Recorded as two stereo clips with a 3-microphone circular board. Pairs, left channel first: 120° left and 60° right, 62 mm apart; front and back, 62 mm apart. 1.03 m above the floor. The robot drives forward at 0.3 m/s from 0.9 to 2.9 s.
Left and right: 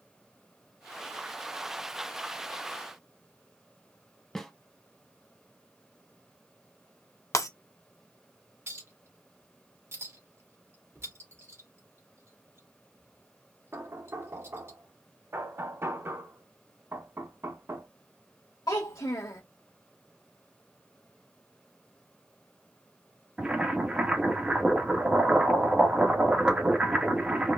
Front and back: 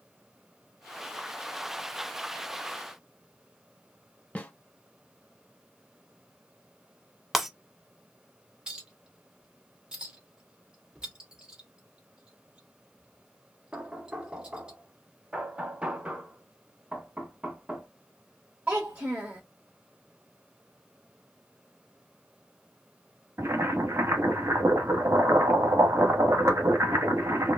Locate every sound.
4.3 s a snare drum: 45° left, 0.7 m
7.3 s breaking glass: 95° left, 0.6 m
8.7 s a clink: 105° right, 1.8 m
13.7 s knocking: 105° right, 0.8 m
18.7 s a child speaking: 115° left, 1.0 m
23.4 s boiling: 135° right, 1.1 m